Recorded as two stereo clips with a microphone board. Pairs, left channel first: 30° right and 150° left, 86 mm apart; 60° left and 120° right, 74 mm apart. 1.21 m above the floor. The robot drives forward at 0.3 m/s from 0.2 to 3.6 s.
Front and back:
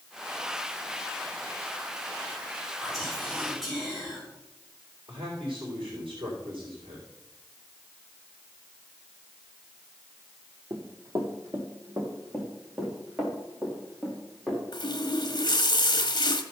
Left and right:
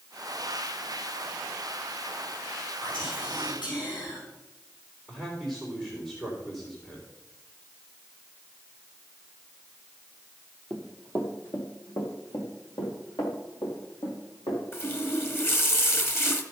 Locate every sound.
2.8 s whispering: 60° left, 5.5 m
5.1 s a man speaking: 135° left, 3.5 m
10.7 s running footsteps: 145° left, 1.8 m; by 14.6 s 70° left, 6.5 m
14.7 s a running tap: straight ahead, 1.2 m